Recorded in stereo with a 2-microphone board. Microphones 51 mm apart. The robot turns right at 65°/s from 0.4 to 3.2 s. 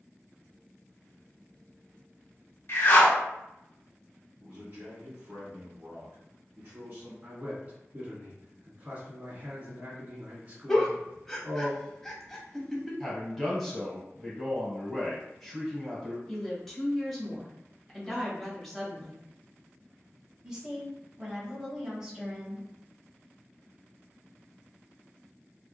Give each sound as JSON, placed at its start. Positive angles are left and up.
{"t": 2.7, "sound": "a whoosh", "azimuth_deg": 100, "distance_m": 0.5}
{"t": 4.4, "sound": "a man speaking", "side_deg": -40, "distance_m": 1.3}
{"t": 7.2, "sound": "a man speaking", "side_deg": -30, "distance_m": 1.9}
{"t": 10.7, "sound": "a giggle", "side_deg": 5, "distance_m": 0.6}
{"t": 13.0, "sound": "a man speaking", "side_deg": 0, "distance_m": 1.3}
{"t": 16.3, "sound": "a woman speaking", "side_deg": 5, "distance_m": 1.1}
{"t": 20.4, "sound": "a woman speaking", "side_deg": -15, "distance_m": 1.0}